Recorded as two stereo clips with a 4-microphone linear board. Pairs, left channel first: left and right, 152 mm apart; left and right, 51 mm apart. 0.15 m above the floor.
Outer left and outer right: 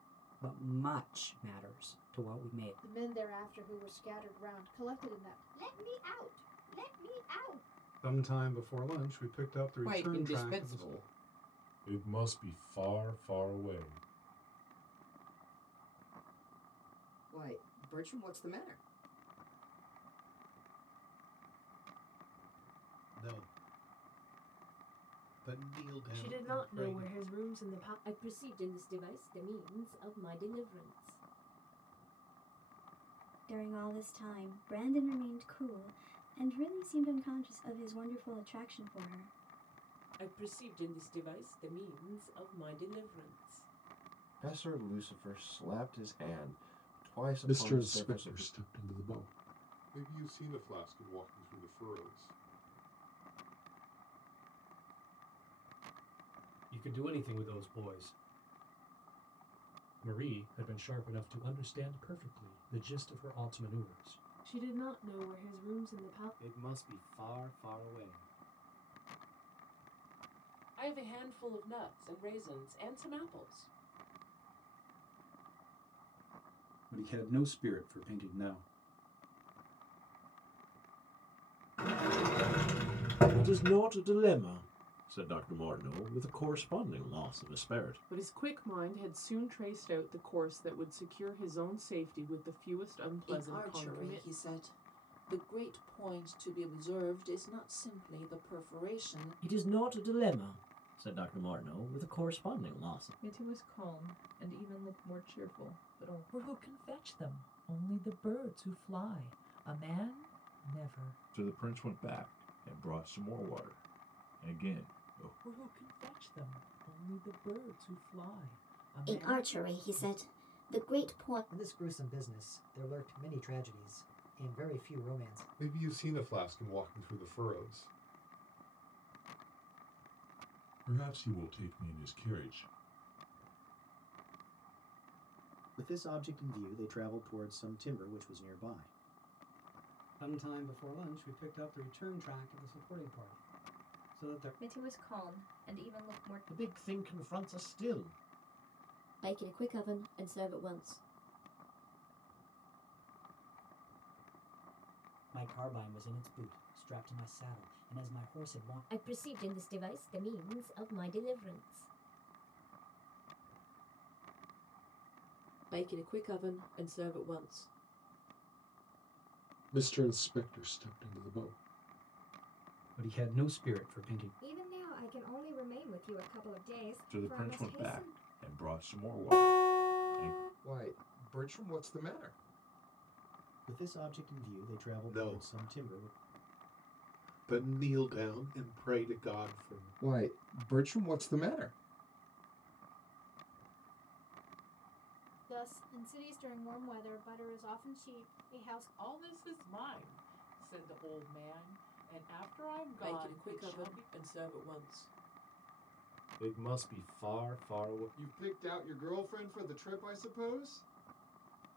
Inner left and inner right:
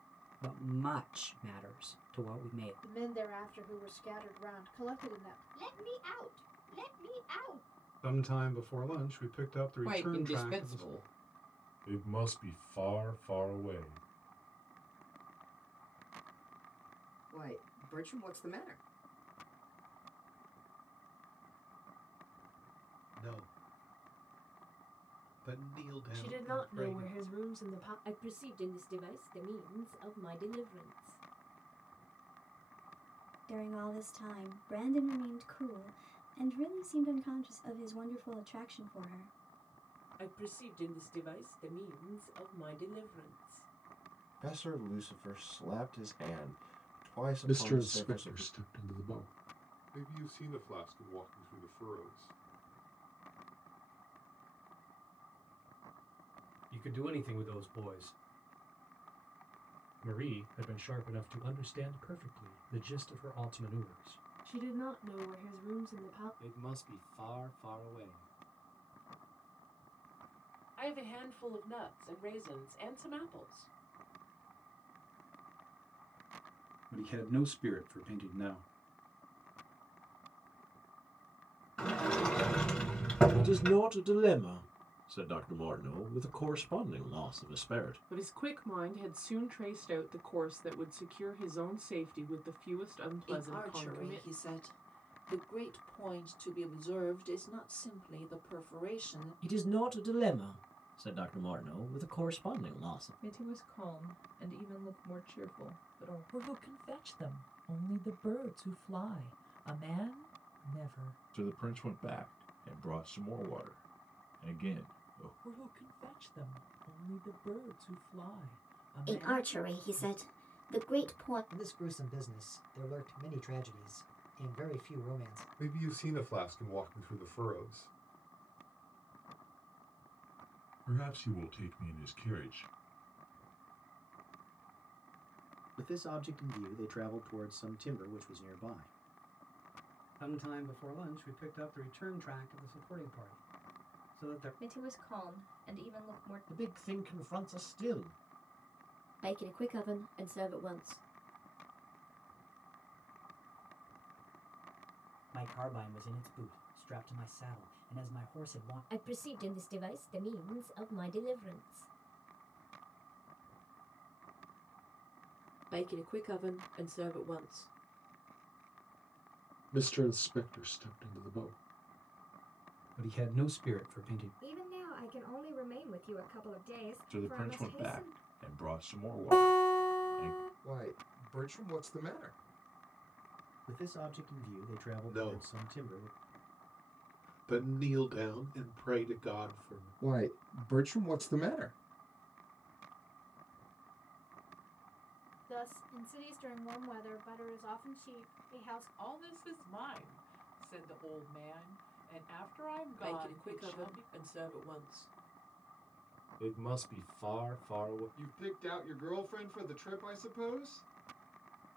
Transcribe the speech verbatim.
But much matters to what we made. The men thereafter who were scattered round collected in them. Let me out! Let me out! Sometime before lunch, we picked up the Quite return track. Quite indispensable. It must be far, far away. Why, Bertram, what's the matter? No. But kneel down. She did not know where his rooms in the past. I perceived in this device the means of my deliverance. During all this time, Brandon remained cool and really seemed unconscious of his wonderful attraction for her. I perceived in this device the means of my deliverance. Professor Lucifer slapped his hand twice upon the surface of his... stepped into the bow. Maybe you've seen a flask walking through the furrows. You could do anything with those boys. Marie had been sharp enough to understand perfectly the gist of her aunt's maneuvers. She did not know where his rooms in the palace... It must be far, far away. I have a handful of nuts and raisins and some apples. But he had no spirit for painting now. It is not a dilemma, said Doctor Martineau, with a corresponding loss of his spirit. But his quick mind had soon traced out the course that would secure his own safety with the fewest unpleasant concomitants. He said, the great point to be observed is not simply the perforation. It is not a dilemma, said Doctor Martineau, with a corresponding loss of... Yet he was calm, and even looked more cheerful. But oh, for who can fetch them? Only the birds who fly. A man? Never. So the prince went back and brought some more water. And again, oh. For who can fetch them? Only the birds who fly. A In man? Archery, he said, the great point... In this gruesome business, there lurked many tragedies, and very few romances. Maybe you've seen a Flaskin walking through the furrows. Perhaps he will take me in his carriage. With this object in view, they traveled towards some timber which was nearby. Sometime before lunch, we picked up the return track of the supporting party, so that the... Mitty was calm, and even looked more... The big thing confronts us still. Bake in a quick oven, and serve at once. My carbine was in its boot, strapped to my saddle, and as my horse had walked... I perceived in this device the means of my deliverance. Bake in a quick oven, and serve at once. Mister Inspector stepped into the boat. But he had no spirit for painting. Even now, I can only remain with you a couple of days. So the prince went hasten. back and brought some more water. And... Why, Bertram, what's the matter? With this object in view, they traveled no. towards some timber. But kneel down and pray to God for me. Why, Bertram, what's the matter? Thus, in cities during warm weather, butter is often cheap. A house... All this is mine, said the old man, and after I'm gone, bake in a quick oven and serve at once. It must be far, far away. You picked out your girlfriend for the trip, I suppose?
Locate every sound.
0.4 s a man speaking: 20° right (ahead or behind), 1.1 m
2.8 s a woman speaking: 25° left (ahead or behind), 1.8 m
5.5 s a woman speaking: 20° left (ahead or behind), 1.4 m
8.0 s a man speaking: 20° left (ahead or behind), 1.5 m
9.8 s a man speaking: 20° right (ahead or behind), 1.0 m
11.9 s a man speaking: 35° left (ahead or behind), 1.9 m
17.3 s a man speaking: 35° left (ahead or behind), 1.4 m
23.2 s a man speaking: 30° right (ahead or behind), 1.9 m
26.1 s a woman speaking: 10° left (ahead or behind), 1.1 m
28.1 s a woman speaking: 20° right (ahead or behind), 1.1 m
33.5 s a woman speaking: 10° right (ahead or behind), 1.2 m
40.2 s a woman speaking: 35° left (ahead or behind), 1.9 m
44.4 s a man speaking: 10° right (ahead or behind), 1.4 m
47.5 s a man speaking: 20° left (ahead or behind), 1.8 m
49.9 s a man speaking: 35° left (ahead or behind), 1.6 m
56.7 s a man speaking: 25° right (ahead or behind), 2.0 m
60.0 s a man speaking: 30° right (ahead or behind), 2 m
64.5 s a woman speaking: 30° right (ahead or behind), 1.2 m
66.4 s a man speaking: 15° left (ahead or behind), 1.3 m
70.8 s a woman speaking: 30° left (ahead or behind), 1.9 m
76.9 s a man speaking: 25° right (ahead or behind), 1.5 m
81.8 s a sliding door: 15° left (ahead or behind), 1.5 m
83.4 s a man speaking: 15° right (ahead or behind), 1.4 m
88.1 s a woman speaking: 20° right (ahead or behind), 1.2 m
93.3 s a woman speaking: 30° left (ahead or behind), 1.7 m
99.4 s a man speaking: 15° left (ahead or behind), 1.3 m
103.2 s a woman speaking: 20° left (ahead or behind), 1.0 m
106.3 s a woman speaking: 5° left (ahead or behind), 1.3 m
111.3 s a man speaking: 20° left (ahead or behind), 1.3 m
115.4 s a woman speaking: 10° left (ahead or behind), 1.5 m
119.1 s a woman speaking: 35° left (ahead or behind), 1.6 m
121.5 s a man speaking: 15° left (ahead or behind), 1.0 m
125.6 s a man speaking: 35° left (ahead or behind), 1.8 m
130.9 s a man speaking: 40° left (ahead or behind), 2 m
135.8 s a man speaking: 25° right (ahead or behind), 1.2 m
140.2 s a man speaking: 40° left (ahead or behind), 1.9 m
144.6 s a woman speaking: 15° right (ahead or behind), 1.7 m
146.5 s a man speaking: centre (ahead or behind), 1.3 m
149.2 s a woman speaking: 30° right (ahead or behind), 1.2 m
155.3 s a man speaking: 40° right (ahead or behind), 1.8 m
158.9 s a woman speaking: 5° left (ahead or behind), 1.3 m
165.7 s a woman speaking: 25° right (ahead or behind), 1.2 m
169.7 s a man speaking: 35° left (ahead or behind), 1.5 m
173.0 s a man speaking: 5° right (ahead or behind), 1.5 m
174.4 s a woman speaking: 30° right (ahead or behind), 1.9 m
177.1 s a man speaking: 15° right (ahead or behind), 1.1 m
179.3 s a guitar: 55° left (ahead or behind), 1.4 m
180.6 s a man speaking: 5° left (ahead or behind), 1.0 m
183.7 s a man speaking: 45° right (ahead or behind), 1.7 m
185.1 s a man speaking: 20° right (ahead or behind), 1.8 m
190.0 s a man speaking: 5° left (ahead or behind), 1.7 m
195.5 s a woman speaking: 35° left (ahead or behind), 1.8 m
199.0 s a woman speaking: 25° left (ahead or behind), 1.6 m
203.0 s a woman speaking: 25° right (ahead or behind), 1.5 m
206.4 s a man speaking: 15° left (ahead or behind), 1.2 m
208.2 s a woman speaking: 25° left (ahead or behind), 1.6 m